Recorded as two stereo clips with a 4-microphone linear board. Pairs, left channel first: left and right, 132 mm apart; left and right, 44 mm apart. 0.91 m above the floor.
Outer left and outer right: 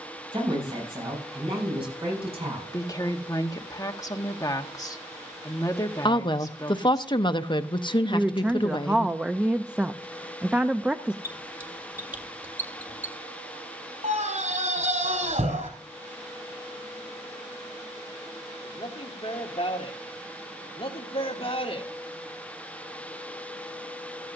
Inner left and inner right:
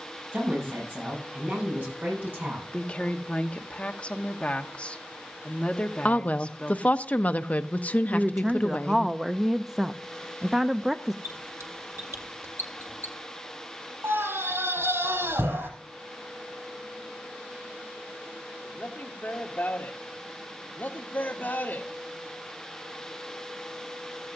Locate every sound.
0.3 s a woman speaking: 40° right (ahead or behind), 8 m; by 2.6 s 45° right (ahead or behind), 9.5 m
2.7 s a woman speaking: 25° left (ahead or behind), 1.3 m
6.0 s a woman speaking: 35° left (ahead or behind), 0.7 m
8.1 s a woman speaking: 10° right (ahead or behind), 0.6 m
11.2 s a squeak: 85° right, 1.9 m
14.0 s a scream: 65° right (ahead or behind), 7 m
18.6 s a man speaking: 45° left (ahead or behind), 2 m